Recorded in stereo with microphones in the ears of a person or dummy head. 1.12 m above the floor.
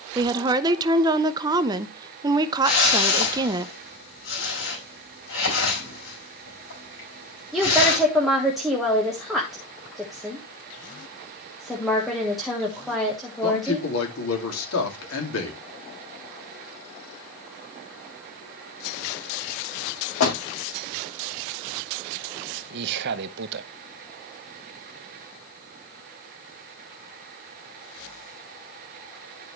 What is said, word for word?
We had hardly turned on the common when we caught sight again. "You'd better take Mamma her tea while it is hot, Dixon," said Margaret in a tone of quiet authority. Some people like the liver stuffed and baked. Hija de puta.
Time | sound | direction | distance
0.1 | a woman speaking | 20° right (ahead or behind) | 0.6 m
2.6 | a whoosh | 85° left | 4.5 m
7.5 | a woman speaking | centre (ahead or behind) | 1.4 m
13.4 | a man speaking | 80° left | 2.5 m
20.2 | a door slam | 80° left | 1.8 m
22.7 | a man speaking | 60° right (ahead or behind) | 0.7 m